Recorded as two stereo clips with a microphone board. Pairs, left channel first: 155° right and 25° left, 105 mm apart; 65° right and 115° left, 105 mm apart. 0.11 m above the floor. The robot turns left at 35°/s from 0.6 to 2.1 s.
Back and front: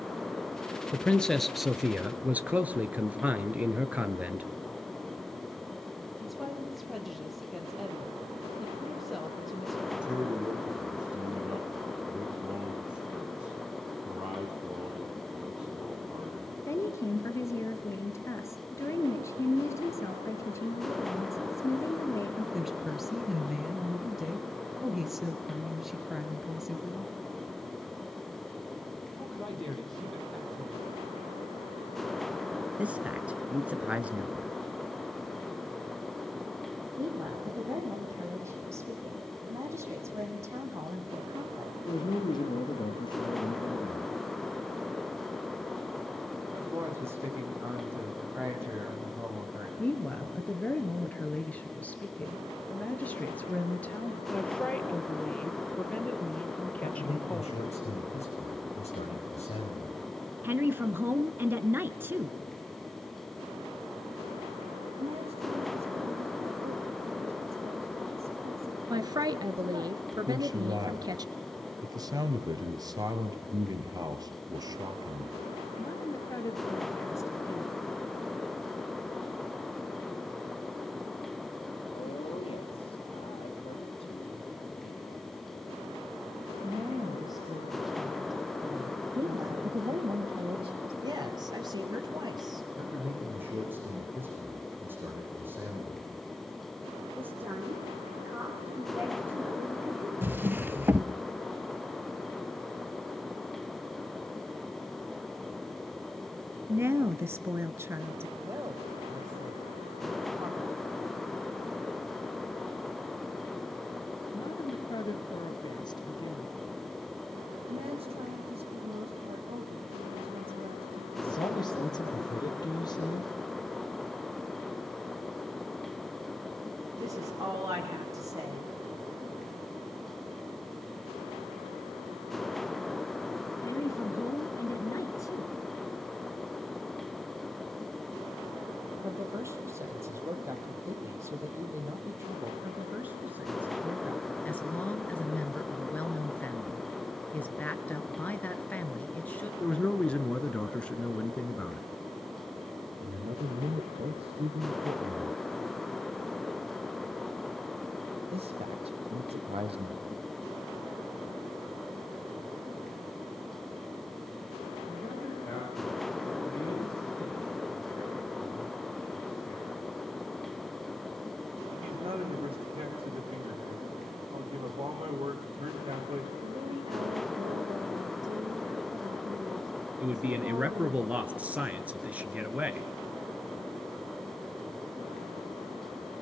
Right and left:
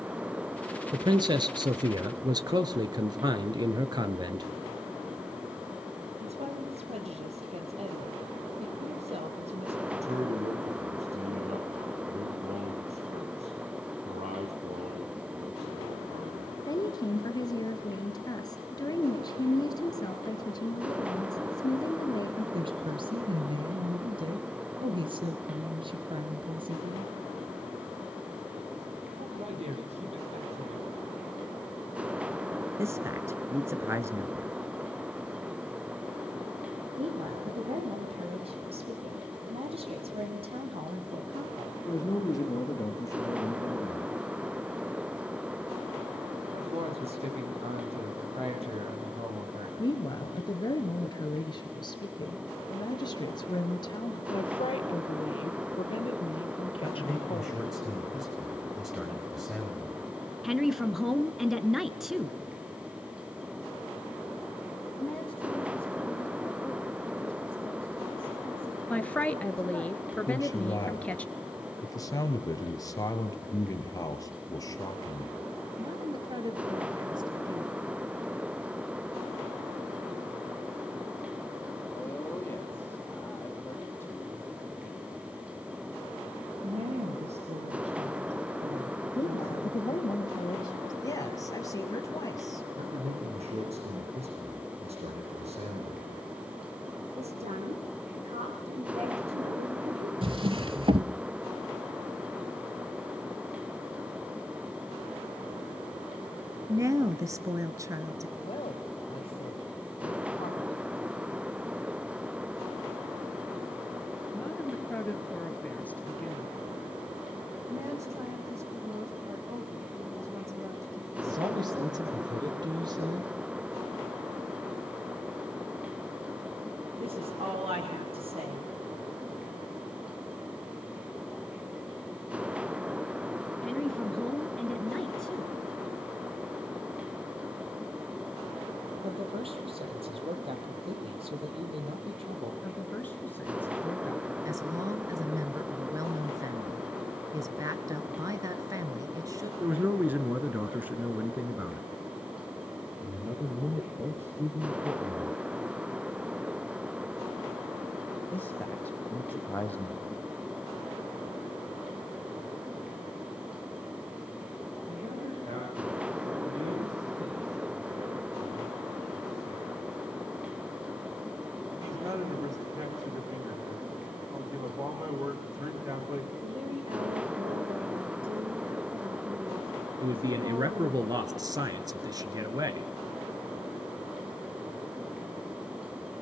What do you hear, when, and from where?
0.9 s a man speaking: 135° left, 1.4 m; by 4.5 s 95° left, 1.4 m
6.2 s a woman speaking: 115° left, 3.5 m
9.9 s a man speaking: 105° left, 5 m
16.7 s a woman speaking: 105° right, 2.5 m
22.5 s a woman speaking: 110° left, 2 m
29.1 s a man speaking: 120° left, 5.5 m
32.8 s a man speaking: 85° left, 1.1 m
37.0 s a woman speaking: 85° left, 4.5 m
41.9 s a man speaking: 125° right, 2.5 m
46.5 s a man speaking: 90° left, 6 m
49.8 s a woman speaking: 85° right, 1.9 m
54.3 s a woman speaking: 80° right, 2 m
56.8 s a man speaking: 165° right, 6.5 m
60.4 s a woman speaking: 30° left, 1.2 m
65.0 s a woman speaking: 20° left, 4 m
68.9 s a woman speaking: 5° left, 1.4 m
70.3 s a man speaking: 20° right, 2.5 m
75.8 s a woman speaking: 150° left, 1.7 m
81.9 s a woman speaking: 135° right, 3 m
86.6 s a woman speaking: 110° left, 4 m
89.2 s a woman speaking: 15° right, 4 m
91.0 s a man speaking: 15° right, 2.5 m
92.8 s a man speaking: 95° left, 5.5 m
97.2 s a woman speaking: 95° left, 6.5 m
100.2 s a drawer: 90° left, 0.6 m
106.7 s a woman speaking: 75° left, 1.3 m
108.4 s a woman speaking: 35° right, 4.5 m
114.3 s a woman speaking: 135° right, 1.7 m
117.7 s a woman speaking: 50° left, 6 m
121.3 s a man speaking: 160° left, 3.5 m
127.0 s a woman speaking: 80° left, 7 m
133.6 s a woman speaking: 145° right, 1.6 m
139.0 s a man speaking: 85° left, 3 m
142.6 s a man speaking: 20° right, 1.4 m
144.4 s a woman speaking: 140° left, 1.4 m
149.6 s a man speaking: 150° left, 1.1 m
153.0 s a man speaking: 45° left, 3 m
158.3 s a man speaking: 5° left, 3.5 m
164.9 s a man speaking: 130° left, 8.5 m
171.7 s a man speaking: 55° left, 7 m
176.4 s a woman speaking: 75° left, 7.5 m
180.0 s a man speaking: 90° left, 1.4 m